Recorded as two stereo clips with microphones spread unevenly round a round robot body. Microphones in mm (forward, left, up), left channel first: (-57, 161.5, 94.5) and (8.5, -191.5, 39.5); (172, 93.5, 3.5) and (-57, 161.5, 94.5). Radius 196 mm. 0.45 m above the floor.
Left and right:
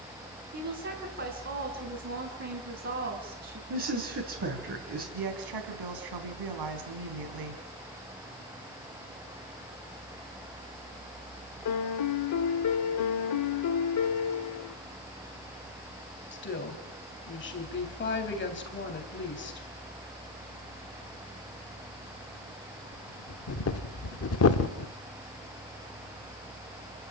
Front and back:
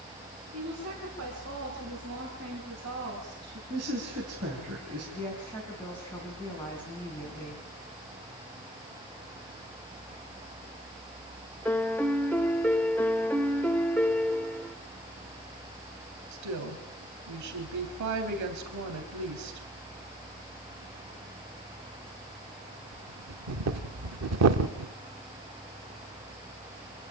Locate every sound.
0.5 s a woman speaking: 135° right, 4.5 m
3.7 s a woman speaking: 130° right, 3.5 m
5.1 s a woman speaking: 95° right, 4 m
11.7 s a piano: 55° left, 1.2 m
16.3 s a woman speaking: 160° left, 4 m
22.9 s breathing: 150° left, 1.5 m